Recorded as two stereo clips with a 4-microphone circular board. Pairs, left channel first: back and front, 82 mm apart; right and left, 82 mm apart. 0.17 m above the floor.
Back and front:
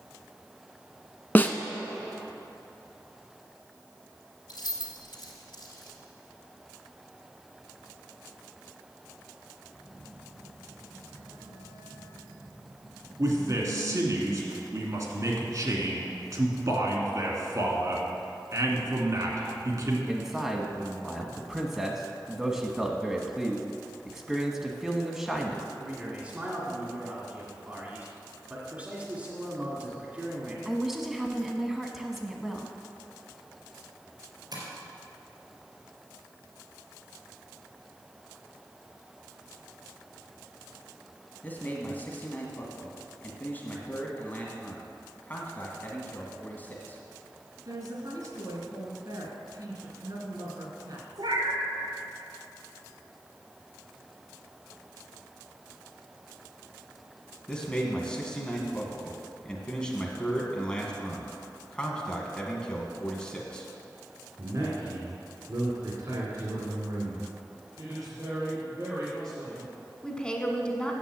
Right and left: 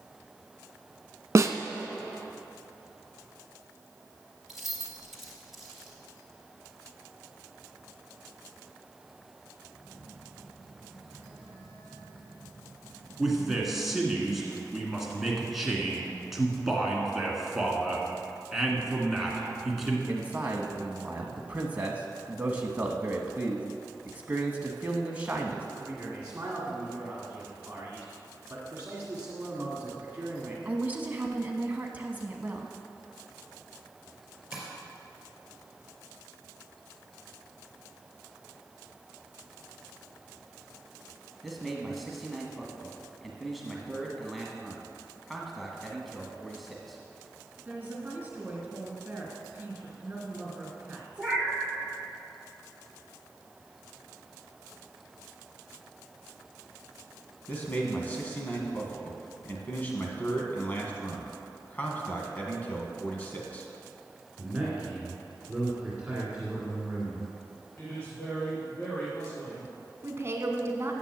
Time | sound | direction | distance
1.4 | a snare drum | 120° left | 0.6 m
4.5 | keys jangling | 175° left | 2.5 m
9.7 | a phone buzzing | 30° right | 4.5 m
13.2 | a man speaking | 5° left | 2 m
20.1 | a man speaking | 70° left | 1.0 m
25.8 | a man speaking | 40° left | 1.7 m
30.6 | a woman speaking | 80° left | 1.0 m
34.5 | tapping | 10° left | 3.5 m
41.4 | a man speaking | straight behind | 1.5 m
47.6 | a woman speaking | 20° left | 3 m
51.2 | a cat meowing | 5° right | 4 m
57.5 | a man speaking | 120° right | 1.7 m
64.4 | a man speaking | 15° left | 2.5 m
67.8 | a woman speaking | 30° right | 4 m
70.0 | a woman speaking | 110° left | 1.3 m